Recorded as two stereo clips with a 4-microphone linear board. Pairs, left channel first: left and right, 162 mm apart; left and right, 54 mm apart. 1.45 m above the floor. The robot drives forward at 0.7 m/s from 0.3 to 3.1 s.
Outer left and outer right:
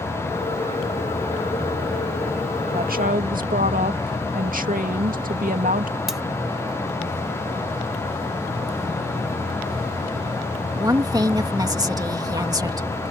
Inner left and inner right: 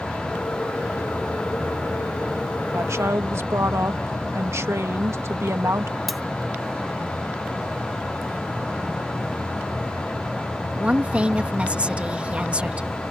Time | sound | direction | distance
2.7 | a woman speaking | 70° right (ahead or behind) | ?
6.1 | cutlery clinking | centre (ahead or behind) | ?
10.8 | a woman speaking | 25° right (ahead or behind) | ?